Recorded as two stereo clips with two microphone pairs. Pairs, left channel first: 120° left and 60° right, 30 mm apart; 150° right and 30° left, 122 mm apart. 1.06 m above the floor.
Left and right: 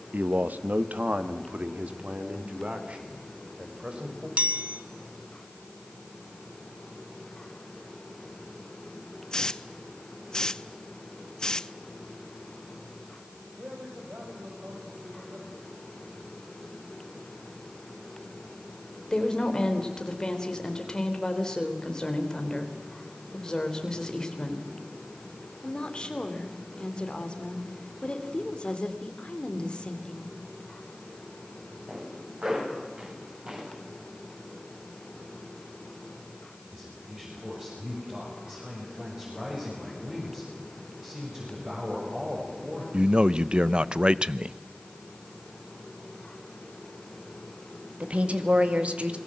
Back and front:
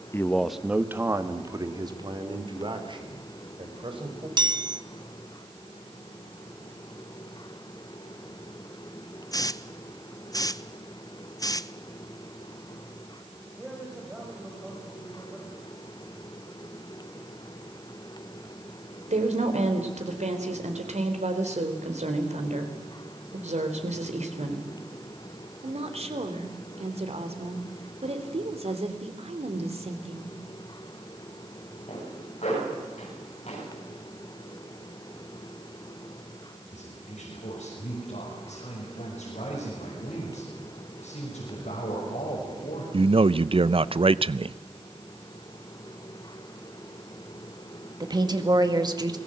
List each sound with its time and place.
0.1 s a man speaking: 80° right, 0.8 m; by 4.3 s 15° right, 4.5 m
4.4 s a chime: 20° right, 0.9 m
9.3 s a hiss: 165° left, 0.5 m
13.6 s a man speaking: 50° right, 5.5 m
19.1 s a woman speaking: 50° left, 3 m
25.6 s a woman speaking: 60° left, 2.5 m
31.9 s a zipper: 120° right, 8 m
36.7 s a man speaking: 125° right, 6 m
42.9 s a man speaking: 5° right, 0.5 m
48.0 s a woman speaking: 20° right, 2.0 m